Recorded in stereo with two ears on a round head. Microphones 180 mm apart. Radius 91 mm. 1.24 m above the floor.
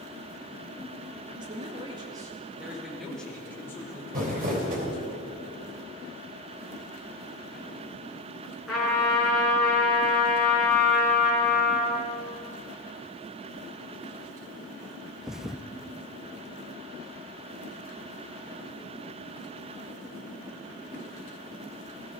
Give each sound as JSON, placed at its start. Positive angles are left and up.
{"t": 1.3, "sound": "a man speaking", "side_deg": -40, "distance_m": 2.0}
{"t": 4.1, "sound": "crumpling", "side_deg": -50, "distance_m": 3.0}
{"t": 8.7, "sound": "a trumpet", "side_deg": 0, "distance_m": 5.5}
{"t": 15.2, "sound": "a thud", "side_deg": -5, "distance_m": 0.5}